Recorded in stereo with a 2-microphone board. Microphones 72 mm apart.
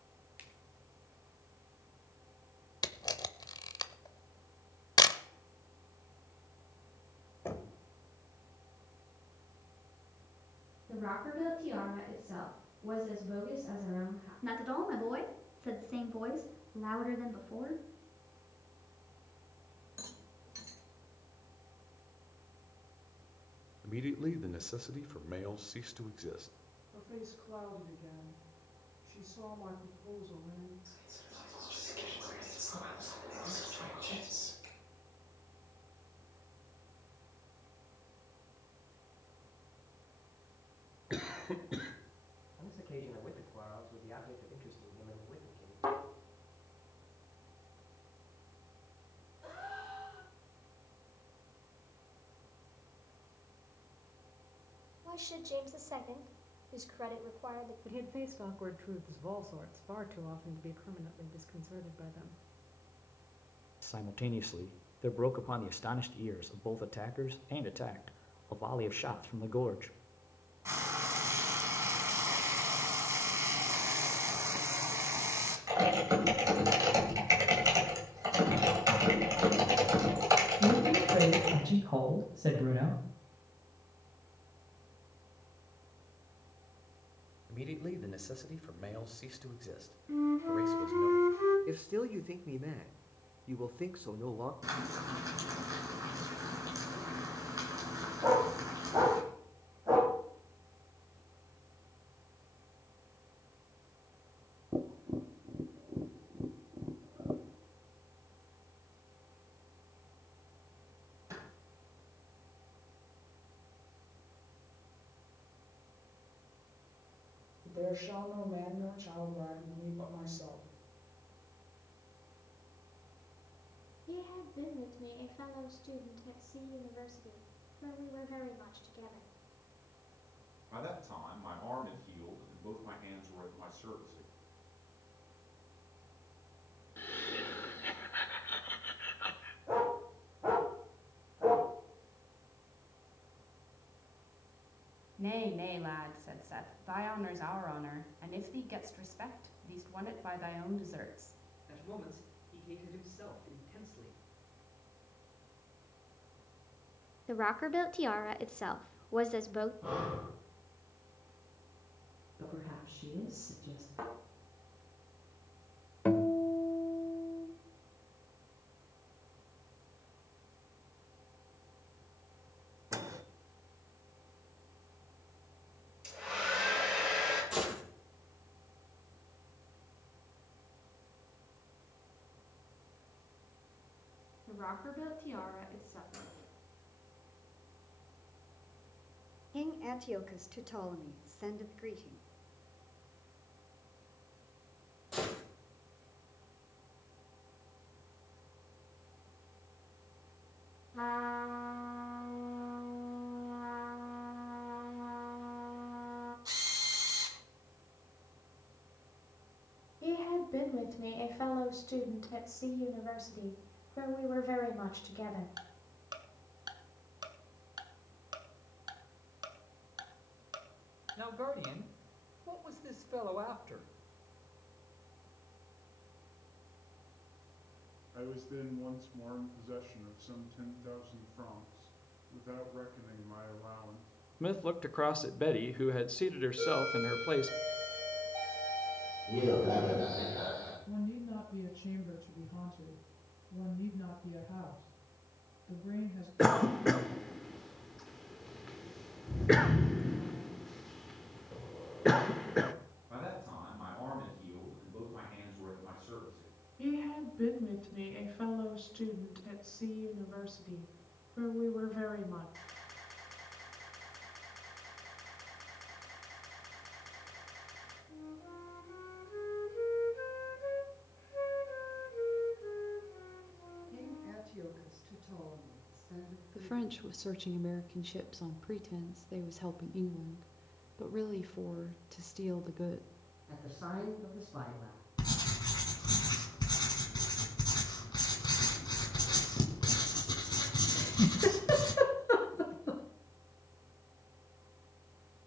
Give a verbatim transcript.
The Rockerville tiara itself was as bogus as our own house. "Not at all, my boy," said the same voice, louder than before. Immediately, the necessity for mail ceased to exist. Her face clouded again. She saw my proposal and... On this occasion, a wicker quarrel was the object of interest in him in the wicker case. Why should James the Second, whose credit required the... But he had faced awkward truths of all sorts, far too often to be permanently disconcerted by them. Simultaneously, there broke upon the astonished ears of both attackers and attacked a volley of shots from the gorge. "Don't be afraid of catching cold," said Bruno. Immediately, the necessity for mail ceased to exist. The race was no... If still you think me mad, you will think so no longer. There shall no man nor child ride with me but myself. He had been with me a fellow student at C University, where we were very much together. By that time, my arm had healed, and both my hands were at my service. "Nay, nay, lad," said Seth, "thy honour's our honour, and if thee get'st respect, thee'st won it by thy own deserts." At moments, he hated himself intensely. The Rockerville tiara itself was as both... But perhaps she is just... The Rockerville tiara itself. King Antiochus to Ptolemy sendeth greeting. He had been with me a fellow student at C University, where we were very much together. Now, Guardian, what was this fellow after? I was then once more in possession of some ten thousand francs, without reckoning my allowance. Smith looked across at Betty, who had seated herself in her place. One need not be a chamber to be haunted. One need not be a house. The brain has... By that time, my arm had healed, and both my hands were at my service. He had been with me a fellow student at C University, where we were very much... The French was searching American ships on pretense they was helping England, but really for to steal the goods. At the sign of the spyglass.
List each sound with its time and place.
0.4 s a finger snap: 25° right (ahead or behind), 2.5 m
2.8 s a camera shutter: 65° left (ahead or behind), 0.7 m
7.5 s knocking: 35° left (ahead or behind), 1.4 m
10.9 s a woman speaking: 25° right (ahead or behind), 9 m
14.4 s a woman speaking: 10° right (ahead or behind), 4 m
20.0 s a rattle: 45° right (ahead or behind), 1.9 m
23.8 s a man speaking: 5° right (ahead or behind), 1.0 m
26.9 s a woman speaking: 50° right (ahead or behind), 8 m
30.9 s whispering: 35° right (ahead or behind), 5.5 m
34.6 s a finger snap: 60° right (ahead or behind), 9 m
41.1 s a cough: 10° right (ahead or behind), 1.4 m
42.6 s a man speaking: 20° left (ahead or behind), 3.5 m
45.8 s a thud: 60° right (ahead or behind), 7.5 m
49.4 s a gasp: 10° right (ahead or behind), 9.5 m
55.0 s a woman speaking: 50° right (ahead or behind), 1.5 m
57.9 s a woman speaking: 30° right (ahead or behind), 1.1 m
63.8 s a man speaking: 35° left (ahead or behind), 0.9 m
70.7 s frying: 40° right (ahead or behind), 1.6 m
75.7 s typing on a keyboard: 55° right (ahead or behind), 2.5 m
80.6 s a man speaking: 70° right (ahead or behind), 2 m
87.5 s a man speaking: 5° left (ahead or behind), 1.8 m
90.1 s a flute: 40° right (ahead or behind), 2.0 m
91.7 s a man speaking: 20° right (ahead or behind), 0.9 m
94.6 s frying: 50° right (ahead or behind), 3.5 m
98.2 s a dog barking: 50° right (ahead or behind), 7.5 m
104.7 s tapping: 60° right (ahead or behind), 0.8 m
111.3 s a clap: 45° right (ahead or behind), 9 m
117.7 s a woman speaking: 60° right (ahead or behind), 9 m
124.1 s a woman speaking: 65° left (ahead or behind), 4.5 m
130.7 s a man speaking: 50° right (ahead or behind), 6.5 m
137.0 s laughter: 30° left (ahead or behind), 0.8 m
139.7 s a dog barking: 35° right (ahead or behind), 9.5 m
145.2 s a woman speaking: 40° right (ahead or behind), 2 m
151.7 s a man speaking: 10° left (ahead or behind), 4.5 m
157.3 s a woman speaking: 15° left (ahead or behind), 0.8 m
159.8 s breathing: 20° right (ahead or behind), 7 m
162.4 s a woman speaking: 50° right (ahead or behind), 4 m
164.0 s a thud: 45° right (ahead or behind), 9.5 m
166.1 s a guitar: 20° left (ahead or behind), 1.7 m
172.9 s a microwave: 45° right (ahead or behind), 0.9 m
176.0 s a hair dryer: 15° right (ahead or behind), 7 m
177.5 s a gunshot: 10° right (ahead or behind), 5 m
184.5 s a woman speaking: 30° left (ahead or behind), 3.5 m
186.1 s a microwave: 10° right (ahead or behind), 6.5 m
189.5 s a woman speaking: 5° right (ahead or behind), 1.0 m
195.1 s a gunshot: centre (ahead or behind), 4.5 m
200.9 s a trumpet: 15° left (ahead or behind), 3.5 m
206.4 s a drill: 65° right (ahead or behind), 4 m
210.0 s a woman speaking: 45° left (ahead or behind), 2.5 m
215.6 s ticking: 80° right, 1.1 m
221.2 s a man speaking: 45° right (ahead or behind), 1.5 m
228.1 s a man speaking: 55° right (ahead or behind), 5 m
234.4 s a man speaking: 20° left (ahead or behind), 0.9 m
236.6 s a doorbell: 55° right (ahead or behind), 9.5 m
240.9 s a woman speaking: 75° left (ahead or behind), 4.5 m
246.4 s a cough: 5° left (ahead or behind), 0.7 m
253.1 s a man speaking: 25° right (ahead or behind), 8 m
256.8 s a woman speaking: 10° left (ahead or behind), 5 m
262.5 s a camera shutter: centre (ahead or behind), 7 m
268.1 s a flute: 45° left (ahead or behind), 2 m
273.9 s a woman speaking: 15° right (ahead or behind), 6.5 m
276.6 s a woman speaking: centre (ahead or behind), 0.9 m
283.5 s a man speaking: 20° right (ahead or behind), 4.5 m
285.2 s writing: 80° left, 2.5 m
290.9 s a giggle: 40° left (ahead or behind), 2.5 m